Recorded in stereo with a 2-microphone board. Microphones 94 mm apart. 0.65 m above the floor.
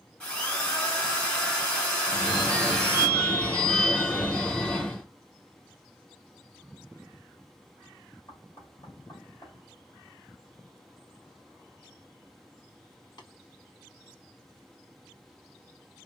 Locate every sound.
0.2 s a drill: 15° left (ahead or behind), 1.5 m
2.1 s a phone ringing: 10° left (ahead or behind), 0.9 m
8.3 s knocking: 45° left (ahead or behind), 2 m
13.2 s tapping: 45° left (ahead or behind), 2.5 m